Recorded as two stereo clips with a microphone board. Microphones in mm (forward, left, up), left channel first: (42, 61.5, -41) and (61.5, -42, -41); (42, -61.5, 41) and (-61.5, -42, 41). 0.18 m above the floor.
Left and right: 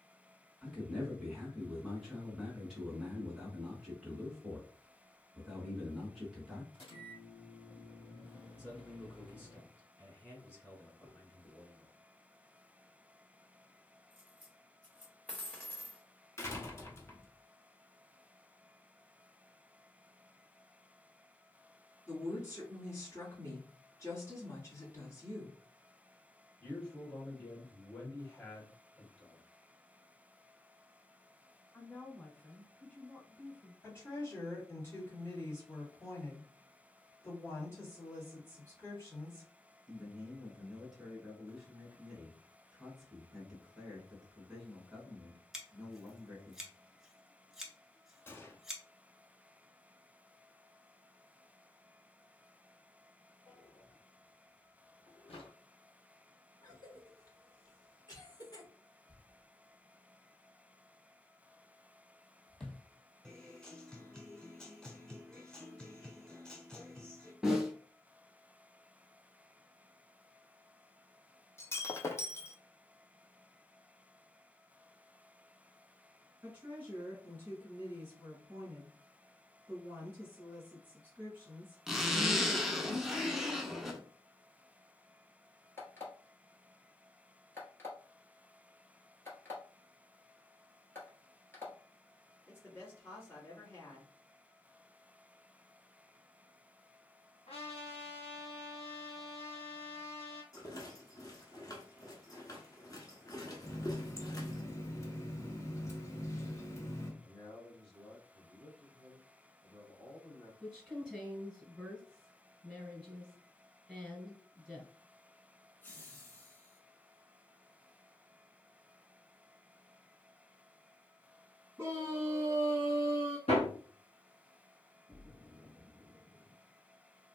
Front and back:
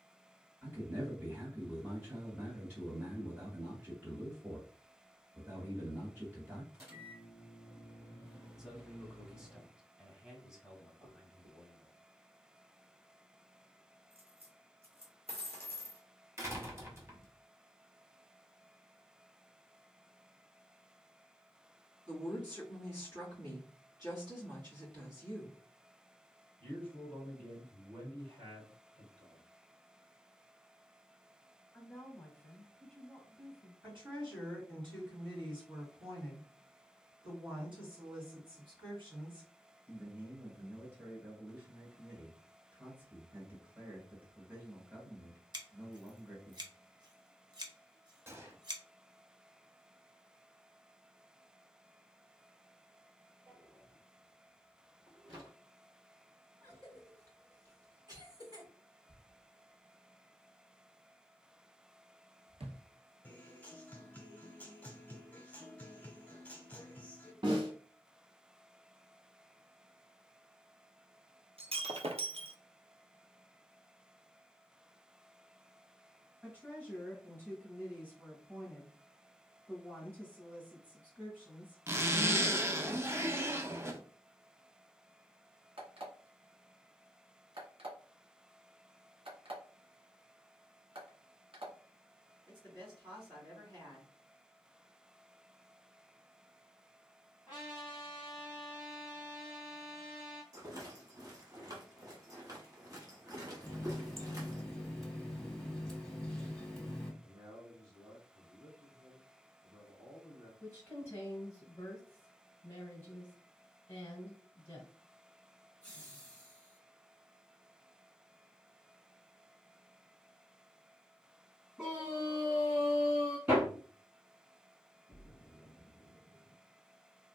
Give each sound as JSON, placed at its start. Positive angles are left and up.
{"t": 0.6, "sound": "a man speaking", "azimuth_deg": -165, "distance_m": 1.5}
{"t": 6.7, "sound": "a microwave", "azimuth_deg": 110, "distance_m": 2.0}
{"t": 8.6, "sound": "a man speaking", "azimuth_deg": 95, "distance_m": 1.0}
{"t": 11.0, "sound": "a dropped coin", "azimuth_deg": 175, "distance_m": 1.5}
{"t": 16.4, "sound": "a door slam", "azimuth_deg": 135, "distance_m": 0.9}
{"t": 22.1, "sound": "a woman speaking", "azimuth_deg": 150, "distance_m": 1.9}
{"t": 26.6, "sound": "a man speaking", "azimuth_deg": 180, "distance_m": 1.8}
{"t": 31.7, "sound": "a woman speaking", "azimuth_deg": 55, "distance_m": 1.0}
{"t": 33.8, "sound": "a woman speaking", "azimuth_deg": 160, "distance_m": 2.5}
{"t": 39.9, "sound": "a man speaking", "azimuth_deg": -165, "distance_m": 1.4}
{"t": 45.5, "sound": "scissors", "azimuth_deg": -160, "distance_m": 0.7}
{"t": 48.3, "sound": "a gunshot", "azimuth_deg": 135, "distance_m": 0.7}
{"t": 53.5, "sound": "a drawer", "azimuth_deg": 120, "distance_m": 1.7}
{"t": 56.6, "sound": "a cough", "azimuth_deg": 135, "distance_m": 1.6}
{"t": 59.1, "sound": "a thud", "azimuth_deg": -175, "distance_m": 0.8}
{"t": 63.2, "sound": "a guitar", "azimuth_deg": 30, "distance_m": 0.9}
{"t": 67.4, "sound": "a snare drum", "azimuth_deg": -165, "distance_m": 1.1}
{"t": 71.6, "sound": "breaking glass", "azimuth_deg": 165, "distance_m": 0.5}
{"t": 76.4, "sound": "a woman speaking", "azimuth_deg": -130, "distance_m": 1.2}
{"t": 81.9, "sound": "a zipper", "azimuth_deg": -160, "distance_m": 0.5}
{"t": 85.8, "sound": "an alarm clock", "azimuth_deg": 165, "distance_m": 1.4}
{"t": 92.5, "sound": "a man speaking", "azimuth_deg": 160, "distance_m": 1.7}
{"t": 97.5, "sound": "a trumpet", "azimuth_deg": 100, "distance_m": 1.3}
{"t": 100.5, "sound": "a rattle", "azimuth_deg": 135, "distance_m": 1.0}
{"t": 103.6, "sound": "a running tap", "azimuth_deg": 70, "distance_m": 1.0}
{"t": 107.2, "sound": "a man speaking", "azimuth_deg": 115, "distance_m": 1.9}
{"t": 110.6, "sound": "a woman speaking", "azimuth_deg": 0, "distance_m": 1.1}
{"t": 115.8, "sound": "laughter", "azimuth_deg": 55, "distance_m": 1.7}
{"t": 121.8, "sound": "a scream", "azimuth_deg": -115, "distance_m": 1.4}
{"t": 123.5, "sound": "hammering", "azimuth_deg": 100, "distance_m": 1.6}
{"t": 125.1, "sound": "a splash", "azimuth_deg": -5, "distance_m": 1.6}